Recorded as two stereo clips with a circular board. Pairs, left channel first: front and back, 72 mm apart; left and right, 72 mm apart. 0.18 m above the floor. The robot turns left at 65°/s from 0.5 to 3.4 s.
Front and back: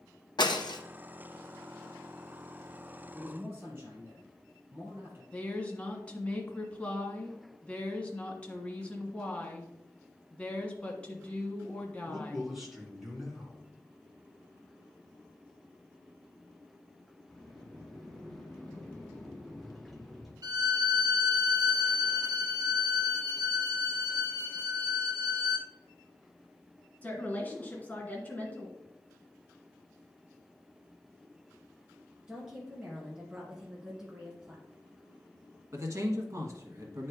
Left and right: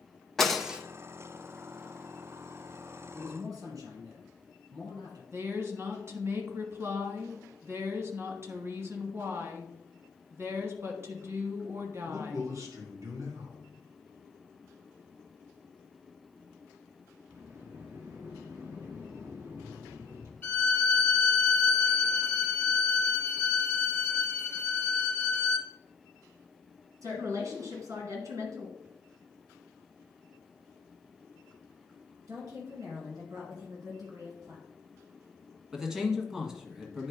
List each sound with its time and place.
0.4 s breaking glass: 5° left, 0.8 m; by 0.8 s 15° right, 0.8 m
3.1 s a man speaking: 100° right, 4 m; by 5.2 s 120° right, 4 m
5.3 s a woman speaking: 65° right, 1.3 m
12.1 s a man speaking: 95° right, 2.5 m
17.3 s a sliding door: 85° right, 1.6 m
20.4 s a violin: 160° left, 1.1 m
27.0 s a woman speaking: 65° right, 2.5 m
32.3 s a woman speaking: 100° right, 2 m
35.7 s a man speaking: 170° right, 1.4 m